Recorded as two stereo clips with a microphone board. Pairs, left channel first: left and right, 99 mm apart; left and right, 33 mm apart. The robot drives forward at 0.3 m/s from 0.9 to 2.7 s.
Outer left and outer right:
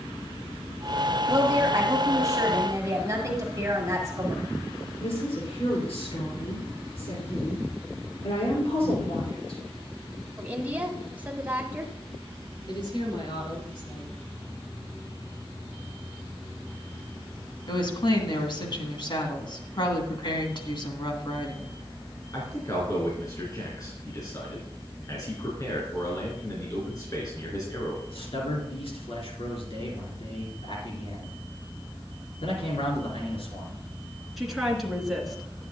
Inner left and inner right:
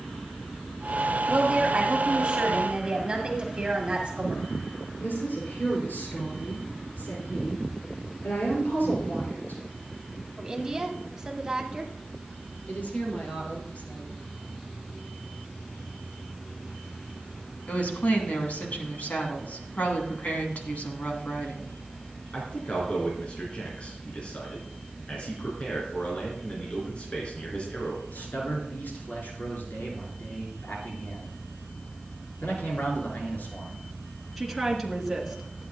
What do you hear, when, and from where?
1.3 s a woman speaking: 40° right (ahead or behind), 1.4 m; by 4.4 s 35° right (ahead or behind), 1.6 m
5.0 s a woman speaking: 75° left (ahead or behind), 5 m
10.4 s a woman speaking: 15° right (ahead or behind), 1.9 m
12.7 s a woman speaking: 55° left (ahead or behind), 4.5 m
17.7 s a woman speaking: 55° left (ahead or behind), 2.5 m
22.3 s a man speaking: 40° left (ahead or behind), 3 m
28.1 s a man speaking: 70° left (ahead or behind), 4 m
34.4 s a woman speaking: centre (ahead or behind), 3 m